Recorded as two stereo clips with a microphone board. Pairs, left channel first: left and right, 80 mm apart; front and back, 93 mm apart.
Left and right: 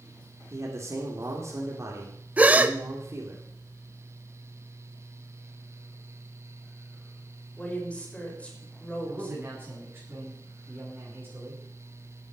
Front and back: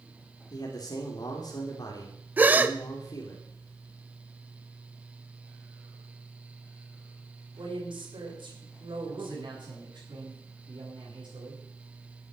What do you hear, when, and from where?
0.5 s a man speaking: 40° right, 2.5 m
2.4 s a gasp: 135° right, 0.9 m
7.6 s a woman speaking: 160° left, 5 m
9.1 s a man speaking: 155° right, 8 m